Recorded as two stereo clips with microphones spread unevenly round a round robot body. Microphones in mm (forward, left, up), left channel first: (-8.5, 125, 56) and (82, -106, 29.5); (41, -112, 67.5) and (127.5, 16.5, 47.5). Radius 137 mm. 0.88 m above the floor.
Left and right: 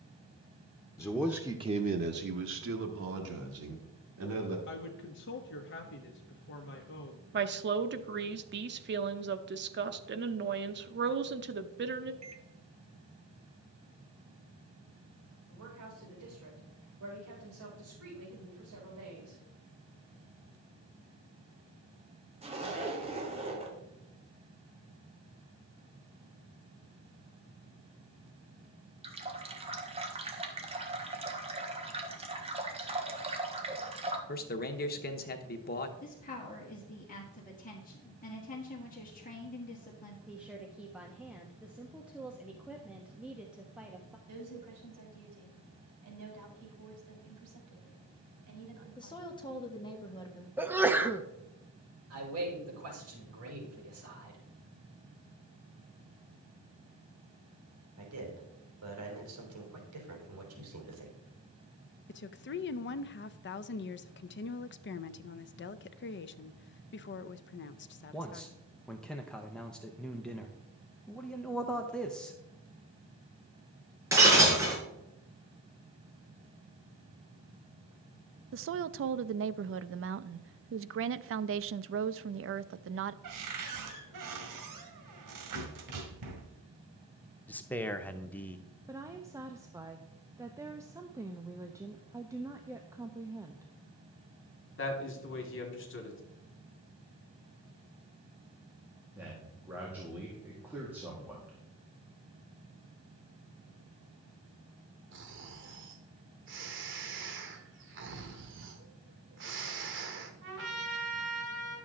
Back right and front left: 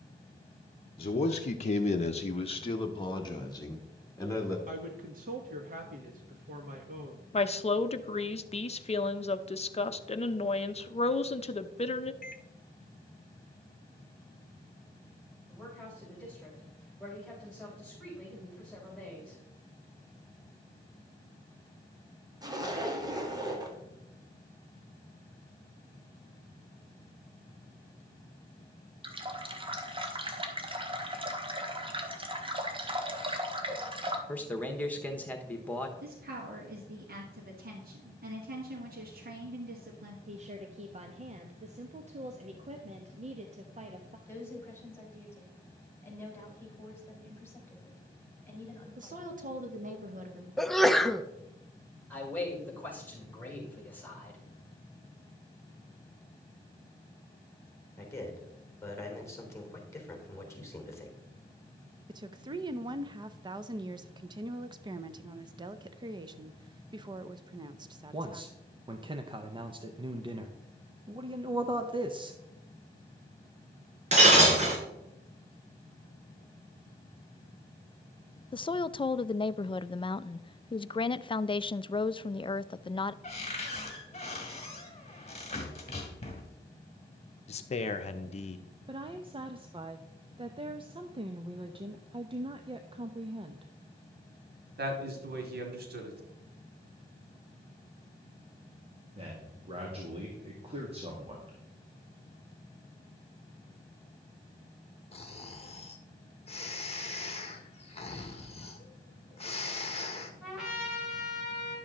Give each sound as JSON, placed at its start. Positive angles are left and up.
{"t": 1.0, "sound": "a man speaking", "azimuth_deg": -170, "distance_m": 0.8}
{"t": 4.7, "sound": "a woman speaking", "azimuth_deg": 70, "distance_m": 1.2}
{"t": 7.3, "sound": "a woman speaking", "azimuth_deg": -80, "distance_m": 0.8}
{"t": 12.2, "sound": "a microwave", "azimuth_deg": -120, "distance_m": 0.8}
{"t": 15.5, "sound": "a woman speaking", "azimuth_deg": -35, "distance_m": 4.5}
{"t": 22.4, "sound": "a zipper", "azimuth_deg": -5, "distance_m": 2.0}
{"t": 29.0, "sound": "a running tap", "azimuth_deg": 0, "distance_m": 1.5}
{"t": 34.3, "sound": "a man speaking", "azimuth_deg": 150, "distance_m": 1.0}
{"t": 36.0, "sound": "a woman speaking", "azimuth_deg": 50, "distance_m": 1.5}
{"t": 40.3, "sound": "a woman speaking", "azimuth_deg": 15, "distance_m": 1.0}
{"t": 44.3, "sound": "a woman speaking", "azimuth_deg": -50, "distance_m": 5.0}
{"t": 49.0, "sound": "a woman speaking", "azimuth_deg": 35, "distance_m": 1.8}
{"t": 50.6, "sound": "a sneeze", "azimuth_deg": -20, "distance_m": 0.8}
{"t": 52.1, "sound": "a man speaking", "azimuth_deg": -45, "distance_m": 5.0}
{"t": 58.0, "sound": "a man speaking", "azimuth_deg": -50, "distance_m": 3.5}
{"t": 62.1, "sound": "a woman speaking", "azimuth_deg": 90, "distance_m": 0.6}
{"t": 68.1, "sound": "a man speaking", "azimuth_deg": 20, "distance_m": 0.9}
{"t": 74.1, "sound": "breaking glass", "azimuth_deg": 10, "distance_m": 4.0}
{"t": 78.5, "sound": "a woman speaking", "azimuth_deg": -60, "distance_m": 0.5}
{"t": 83.2, "sound": "a cupboard door", "azimuth_deg": -80, "distance_m": 1.6}
{"t": 87.5, "sound": "a man speaking", "azimuth_deg": -160, "distance_m": 0.7}
{"t": 88.9, "sound": "a woman speaking", "azimuth_deg": 5, "distance_m": 0.8}
{"t": 94.8, "sound": "a man speaking", "azimuth_deg": 70, "distance_m": 2.0}
{"t": 99.2, "sound": "a man speaking", "azimuth_deg": 10, "distance_m": 2.0}
{"t": 105.1, "sound": "snoring", "azimuth_deg": -75, "distance_m": 1.3}
{"t": 110.4, "sound": "a trumpet", "azimuth_deg": -30, "distance_m": 4.5}